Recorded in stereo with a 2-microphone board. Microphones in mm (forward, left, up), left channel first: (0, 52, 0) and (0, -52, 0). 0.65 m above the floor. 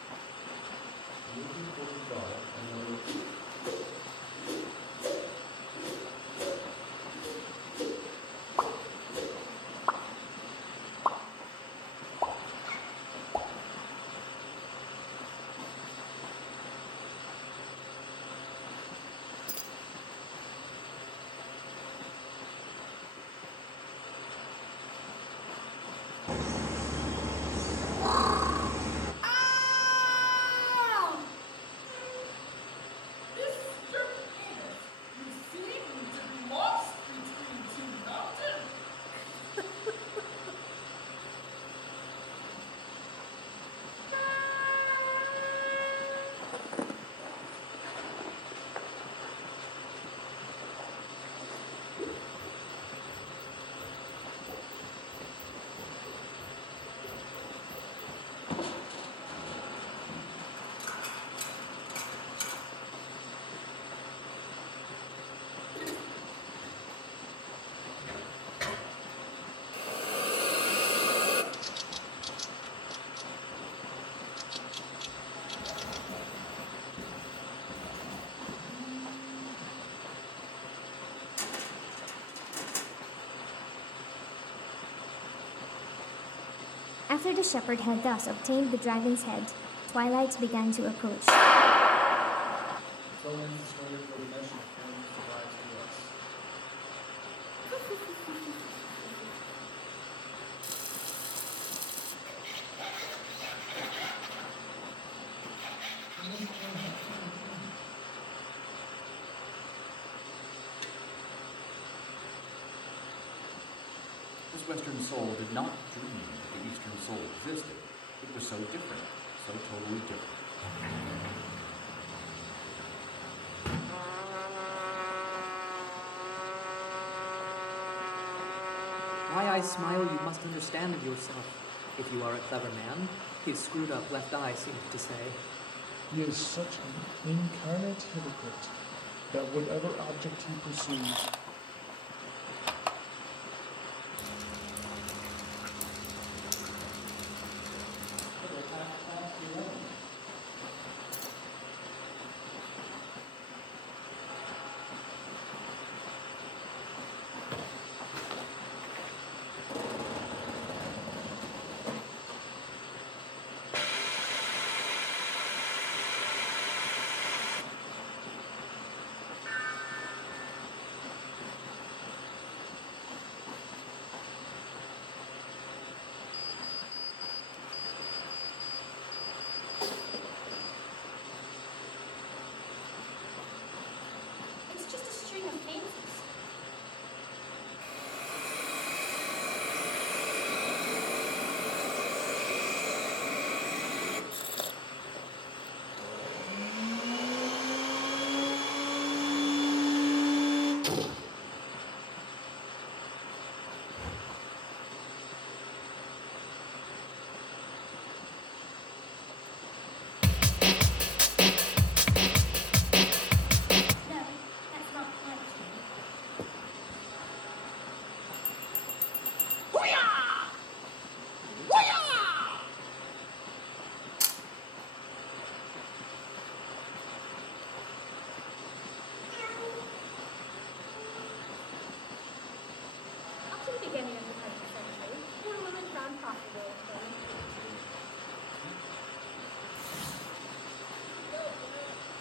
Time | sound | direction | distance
1.2 | a man speaking | 10° left (ahead or behind) | 7.5 m
3.0 | a whoosh | 20° left (ahead or behind) | 5 m
8.6 | a pop | 5° left (ahead or behind) | 1.4 m
12.6 | a zipper | 40° left (ahead or behind) | 1.2 m
19.5 | keys jangling | 10° right (ahead or behind) | 0.6 m
26.3 | laughter | 25° right (ahead or behind) | 0.5 m
29.2 | a scream | 35° left (ahead or behind) | 3 m
31.8 | a cat meowing | 25° right (ahead or behind) | 4.5 m
33.4 | a shout | 30° left (ahead or behind) | 6.5 m
39.1 | a giggle | 20° left (ahead or behind) | 1.4 m
44.1 | a trumpet | 60° left (ahead or behind) | 2.5 m
46.4 | footsteps | 55° left (ahead or behind) | 1.8 m
52.0 | scissors | 10° left (ahead or behind) | 3 m
58.5 | crushing | 60° left (ahead or behind) | 0.5 m
60.6 | a dropped coin | 50° left (ahead or behind) | 4 m
65.8 | dishes clattering | 5° right (ahead or behind) | 6.5 m
69.7 | a hiss | 65° left (ahead or behind) | 1.8 m
71.5 | a bird | 5° right (ahead or behind) | 1.0 m
75.1 | writing | 80° left | 9.5 m
78.6 | a phone buzzing | 75° left (ahead or behind) | 6 m
81.4 | a cupboard door | 20° left (ahead or behind) | 0.8 m
87.1 | a woman speaking | 25° left (ahead or behind) | 0.5 m
91.3 | a clap | 15° left (ahead or behind) | 0.6 m
93.2 | a man speaking | 40° left (ahead or behind) | 2.5 m
97.7 | laughter | 5° left (ahead or behind) | 2 m
100.6 | frying | 50° right (ahead or behind) | 0.7 m
102.2 | a squeak | 10° right (ahead or behind) | 5 m
106.2 | a woman speaking | 10° left (ahead or behind) | 7.5 m
110.8 | tapping | 80° left | 1.8 m
114.5 | a man speaking | 20° left (ahead or behind) | 2.0 m
120.6 | a sliding door | 20° left (ahead or behind) | 1.5 m
123.9 | a trumpet | 5° right (ahead or behind) | 1.3 m
129.3 | a man speaking | 25° left (ahead or behind) | 1.1 m
136.1 | a man speaking | 20° right (ahead or behind) | 0.7 m
140.8 | a squeak | 15° right (ahead or behind) | 0.6 m
144.2 | dripping | 5° right (ahead or behind) | 2.5 m
148.4 | a man speaking | 55° left (ahead or behind) | 4.5 m
151.1 | keys jangling | 75° left (ahead or behind) | 2.5 m
157.5 | footsteps | 20° right (ahead or behind) | 5.5 m
159.7 | a rattle | 30° left (ahead or behind) | 3.5 m
163.7 | a hiss | 25° left (ahead or behind) | 1.3 m
169.4 | a bell | 25° left (ahead or behind) | 2 m
176.3 | an alarm clock | 80° left | 1.3 m
179.8 | a snare drum | 60° left (ahead or behind) | 2.0 m
184.7 | a woman speaking | 5° left (ahead or behind) | 4.5 m
187.8 | a hiss | centre (ahead or behind) | 1.8 m
194.3 | a gasp | 60° left (ahead or behind) | 0.5 m
195.9 | a blender | 65° left (ahead or behind) | 6 m
200.8 | an explosion | 45° right (ahead or behind) | 0.5 m
204.0 | breathing | centre (ahead or behind) | 0.6 m
210.2 | a snare drum | 10° right (ahead or behind) | 0.6 m
214.0 | a woman speaking | 15° right (ahead or behind) | 3.5 m
216.4 | a finger snap | 40° right (ahead or behind) | 0.5 m
218.3 | a bell | 85° left | 1.1 m
219.7 | a shout | 15° right (ahead or behind) | 0.6 m
224.2 | a camera shutter | 30° right (ahead or behind) | 1.2 m
229.3 | a cat meowing | 5° right (ahead or behind) | 8 m
233.5 | a woman speaking | 10° right (ahead or behind) | 2.5 m
237.2 | tearing paper | centre (ahead or behind) | 4 m
241.1 | a child speaking | 55° left (ahead or behind) | 1.9 m